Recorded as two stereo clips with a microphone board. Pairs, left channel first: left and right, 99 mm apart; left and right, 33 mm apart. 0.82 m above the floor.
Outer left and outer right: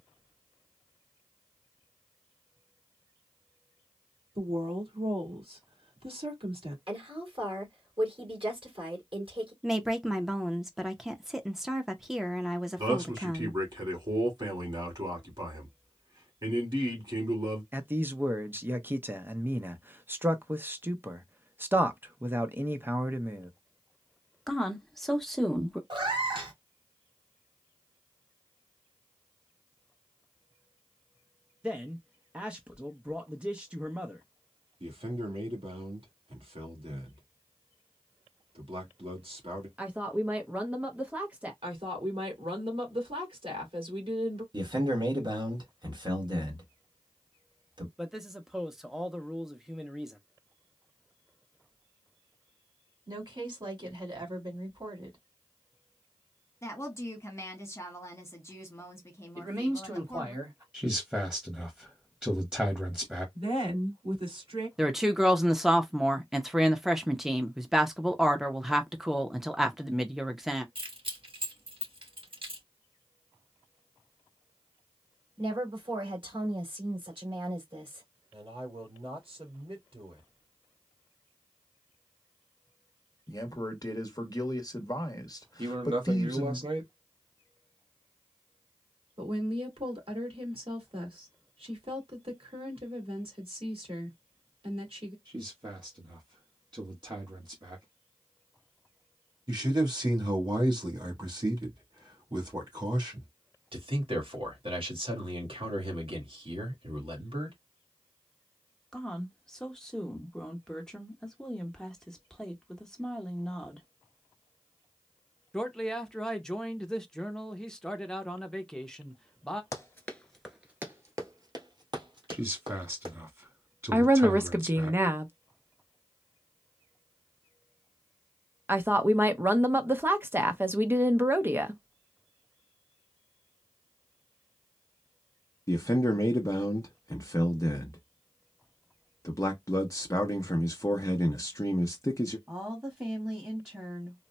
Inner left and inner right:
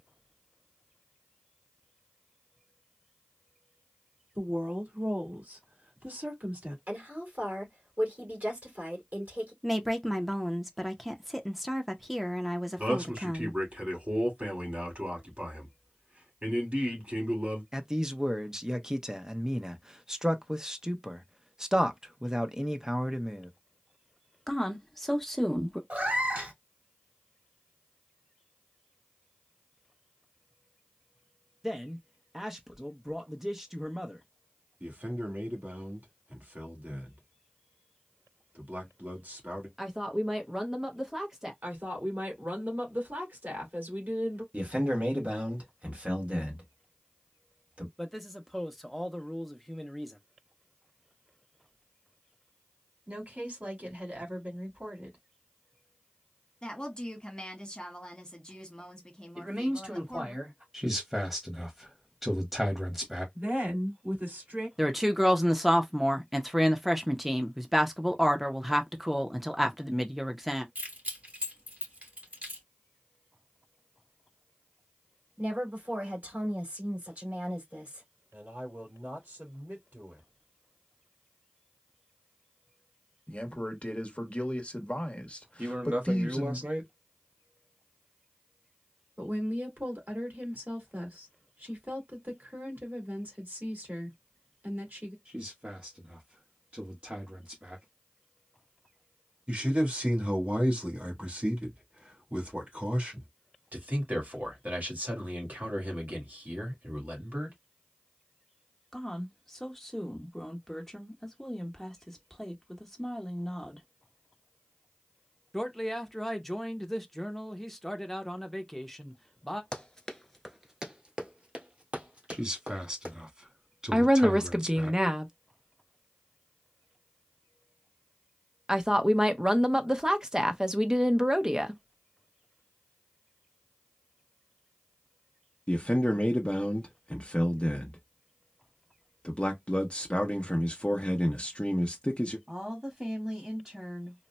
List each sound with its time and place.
4.3 s a woman speaking: 70° right (ahead or behind), 1.6 m
6.9 s a woman speaking: 60° right (ahead or behind), 2.5 m
9.6 s a woman speaking: 5° right (ahead or behind), 0.6 m
12.8 s a man speaking: 45° right (ahead or behind), 2.5 m
17.7 s a man speaking: 20° right (ahead or behind), 0.6 m
24.5 s a woman speaking: centre (ahead or behind), 0.9 m
25.9 s a cat meowing: 55° right (ahead or behind), 1.4 m
31.6 s a man speaking: 10° right (ahead or behind), 0.6 m
34.8 s a man speaking: 70° right (ahead or behind), 1.6 m
39.8 s a woman speaking: 15° right (ahead or behind), 0.7 m
41.6 s a woman speaking: 65° right (ahead or behind), 2 m
44.5 s a man speaking: 50° right (ahead or behind), 1.5 m
48.0 s a man speaking: 5° right (ahead or behind), 0.8 m
53.1 s a woman speaking: 50° right (ahead or behind), 2.5 m
56.6 s a woman speaking: 25° left (ahead or behind), 1.1 m
59.4 s a man speaking: 35° right (ahead or behind), 1.7 m
60.7 s a man speaking: 10° right (ahead or behind), 1.2 m
63.4 s a woman speaking: 70° right (ahead or behind), 3 m
64.8 s a woman speaking: 5° right (ahead or behind), 0.6 m
70.8 s keys jangling: 60° right (ahead or behind), 2.5 m
75.4 s a woman speaking: 55° right (ahead or behind), 2.5 m
78.3 s a man speaking: 70° right (ahead or behind), 2.5 m
83.3 s a man speaking: 40° left (ahead or behind), 0.9 m
85.6 s a man speaking: 55° right (ahead or behind), 1.2 m
89.2 s a woman speaking: 70° right (ahead or behind), 1.9 m
95.2 s a man speaking: 50° right (ahead or behind), 1.1 m
99.5 s a man speaking: 45° right (ahead or behind), 1.6 m
103.7 s a man speaking: 65° right (ahead or behind), 1.6 m
108.9 s a woman speaking: 5° left (ahead or behind), 1.1 m
115.5 s a man speaking: 5° left (ahead or behind), 0.6 m
119.7 s running footsteps: 30° left (ahead or behind), 0.9 m; by 123.2 s 60° right (ahead or behind), 2 m
122.3 s a man speaking: 25° right (ahead or behind), 1.3 m
123.9 s a woman speaking: 25° right (ahead or behind), 0.6 m
128.7 s a woman speaking: 20° right (ahead or behind), 0.6 m
135.7 s a man speaking: 30° left (ahead or behind), 0.7 m
142.5 s a woman speaking: 20° right (ahead or behind), 1.1 m